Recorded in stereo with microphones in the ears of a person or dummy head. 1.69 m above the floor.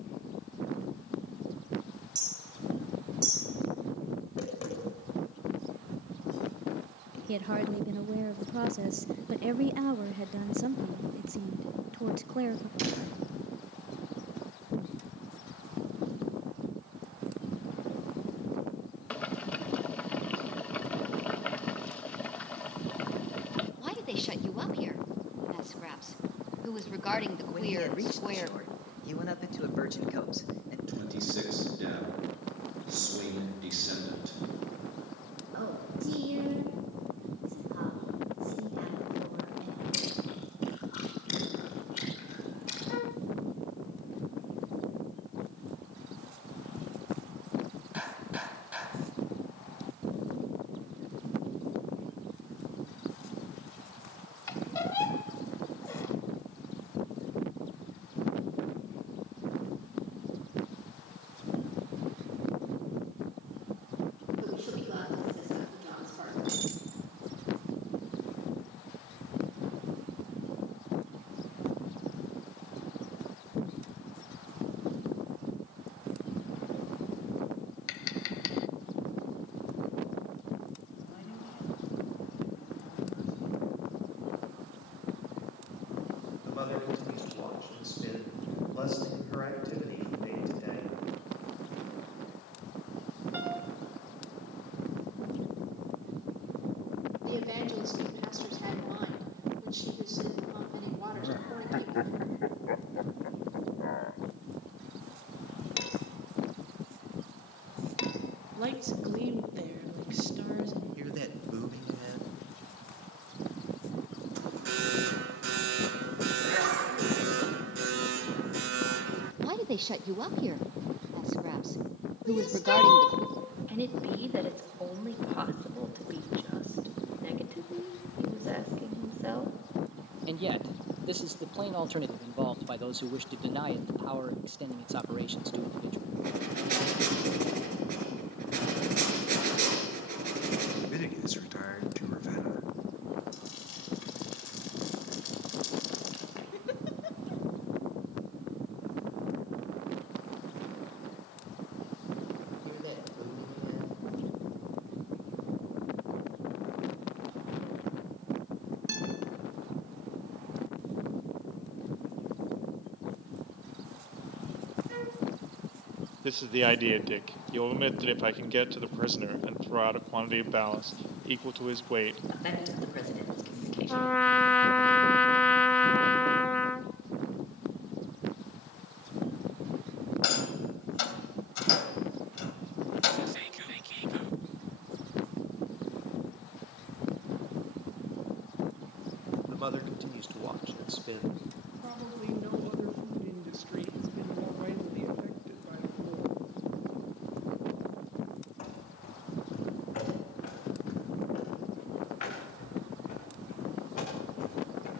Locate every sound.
2.1 s hammering: 30° right (ahead or behind), 4.5 m
4.2 s tapping: 30° left (ahead or behind), 8.5 m
7.3 s a woman speaking: 55° right (ahead or behind), 0.6 m
12.8 s a door slam: 40° right (ahead or behind), 8.5 m
19.1 s boiling: 10° left (ahead or behind), 0.8 m
23.8 s a woman speaking: 5° left (ahead or behind), 1.4 m
27.5 s a man speaking: 55° left (ahead or behind), 1.4 m
30.9 s a man speaking: 60° right (ahead or behind), 4.5 m
35.5 s a woman speaking: 70° right (ahead or behind), 3 m
39.9 s chewing: 40° left (ahead or behind), 7 m
42.9 s a flute: 55° left (ahead or behind), 0.7 m
47.9 s a gunshot: 15° right (ahead or behind), 3.5 m
54.5 s a squeak: 20° left (ahead or behind), 3 m
64.4 s a woman speaking: 45° right (ahead or behind), 4.5 m
66.5 s breaking glass: 60° right (ahead or behind), 3 m
77.9 s tapping: 80° left, 0.6 m
80.9 s a woman speaking: 45° left (ahead or behind), 8 m
86.4 s a man speaking: 10° left (ahead or behind), 9.5 m
93.3 s a piano: 20° right (ahead or behind), 3 m
97.2 s a woman speaking: 15° right (ahead or behind), 6 m
101.1 s laughter: 55° left (ahead or behind), 0.5 m
105.8 s dishes clattering: 25° left (ahead or behind), 3 m
108.6 s a woman speaking: 55° right (ahead or behind), 3 m
111.0 s a man speaking: 80° right, 1.4 m
114.3 s an alarm: 75° right (ahead or behind), 0.9 m
119.4 s a woman speaking: 20° right (ahead or behind), 0.5 m
122.2 s crying: 70° left (ahead or behind), 1.9 m
123.7 s a woman speaking: 5° right (ahead or behind), 2.5 m
130.3 s a man speaking: 30° right (ahead or behind), 0.6 m
136.1 s breathing: 55° right (ahead or behind), 5.5 m
140.9 s a man speaking: 65° left (ahead or behind), 1.7 m
143.3 s frying: 80° left, 5 m
146.5 s a giggle: 65° left (ahead or behind), 1.2 m
152.7 s a man speaking: 20° right (ahead or behind), 4.5 m
158.9 s a guitar: 10° right (ahead or behind), 6 m
164.9 s a flute: 50° right (ahead or behind), 1.3 m
166.2 s a man speaking: 30° right (ahead or behind), 0.6 m
172.3 s a man speaking: 55° left (ahead or behind), 6.5 m
173.9 s a trumpet: 5° left (ahead or behind), 0.7 m
180.2 s a rattle: 65° left (ahead or behind), 3 m
183.3 s whispering: 65° right (ahead or behind), 0.7 m
189.5 s a man speaking: 30° right (ahead or behind), 1.5 m
191.8 s a woman speaking: 40° right (ahead or behind), 1.9 m
198.6 s running footsteps: 35° left (ahead or behind), 5 m; by 204.9 s 40° left (ahead or behind), 14.5 m